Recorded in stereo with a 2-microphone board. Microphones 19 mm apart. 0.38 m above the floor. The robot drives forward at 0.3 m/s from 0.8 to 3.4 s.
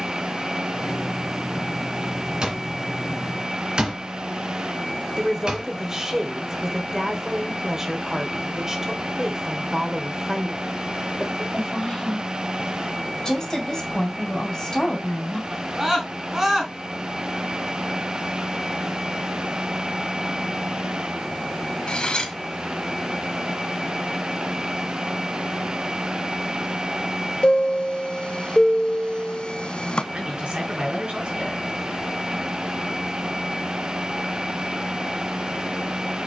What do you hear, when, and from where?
2.4 s an alarm clock: 50° right (ahead or behind), 2 m; by 5.7 s 45° right (ahead or behind), 2.5 m
5.2 s a woman speaking: 30° right (ahead or behind), 1.5 m
11.5 s a woman speaking: 35° left (ahead or behind), 3.5 m
15.5 s a scream: 30° right (ahead or behind), 4.5 m
21.9 s cutlery clinking: 65° left (ahead or behind), 1.5 m
27.4 s a chime: 70° left (ahead or behind), 0.5 m
30.1 s a man speaking: 75° right (ahead or behind), 4 m